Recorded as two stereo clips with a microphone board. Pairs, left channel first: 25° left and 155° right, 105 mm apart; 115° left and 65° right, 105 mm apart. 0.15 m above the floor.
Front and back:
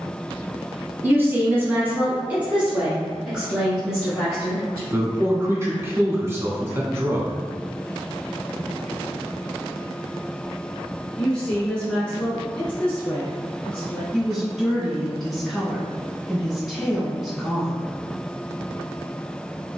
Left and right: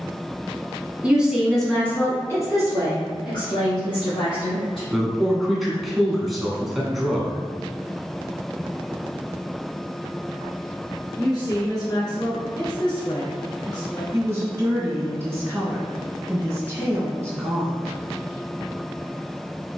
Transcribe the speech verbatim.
You see, Miss Maxwell, it's this way, explained Mister Baxter. The poor creature killed herself with that drug. You see, Miss Maxwell, it's this way, explained. He was dirty and discolored, and his tail was gone.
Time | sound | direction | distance
1.0 | a woman speaking | 125° right | 1.1 m
4.9 | a man speaking | 155° right | 1.2 m
11.2 | a woman speaking | 95° left | 1.9 m
14.1 | a woman speaking | 70° right | 1.7 m